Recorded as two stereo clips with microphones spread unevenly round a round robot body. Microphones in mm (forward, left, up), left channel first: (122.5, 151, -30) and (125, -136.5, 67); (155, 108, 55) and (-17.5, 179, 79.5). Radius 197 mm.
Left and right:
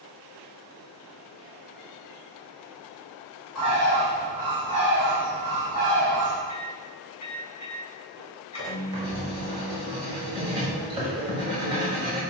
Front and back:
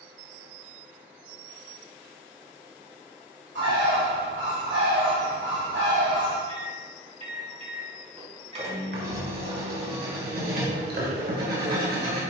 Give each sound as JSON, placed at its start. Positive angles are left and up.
{"t": 3.5, "sound": "a bird", "azimuth_deg": 165, "distance_m": 2.5}
{"t": 6.5, "sound": "a microwave", "azimuth_deg": 100, "distance_m": 2.5}
{"t": 8.9, "sound": "writing", "azimuth_deg": 180, "distance_m": 1.5}